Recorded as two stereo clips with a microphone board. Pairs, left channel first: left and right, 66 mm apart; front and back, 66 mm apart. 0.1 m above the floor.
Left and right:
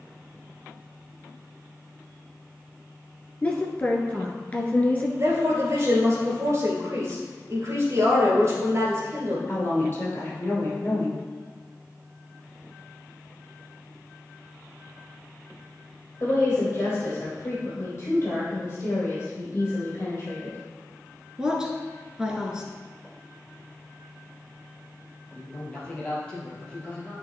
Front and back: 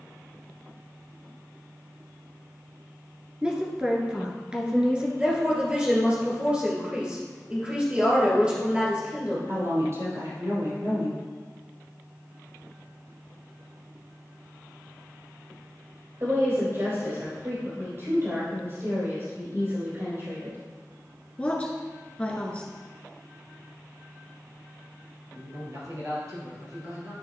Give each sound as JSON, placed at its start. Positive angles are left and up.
{"t": 3.4, "sound": "a woman speaking", "azimuth_deg": 120, "distance_m": 1.3}
{"t": 5.2, "sound": "a woman speaking", "azimuth_deg": -110, "distance_m": 2.5}
{"t": 9.5, "sound": "a woman speaking", "azimuth_deg": 140, "distance_m": 3.0}
{"t": 16.2, "sound": "a woman speaking", "azimuth_deg": 140, "distance_m": 3.5}
{"t": 21.4, "sound": "a woman speaking", "azimuth_deg": -30, "distance_m": 1.2}
{"t": 25.3, "sound": "a man speaking", "azimuth_deg": 160, "distance_m": 3.0}